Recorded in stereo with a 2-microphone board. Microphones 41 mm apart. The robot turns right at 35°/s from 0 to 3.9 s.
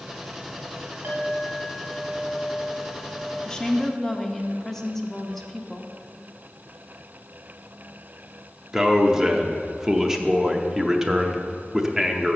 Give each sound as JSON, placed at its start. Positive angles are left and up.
{"t": 1.0, "sound": "a clink", "azimuth_deg": -75, "distance_m": 2.0}
{"t": 3.5, "sound": "a woman speaking", "side_deg": 15, "distance_m": 0.8}
{"t": 8.7, "sound": "a man speaking", "side_deg": -15, "distance_m": 0.7}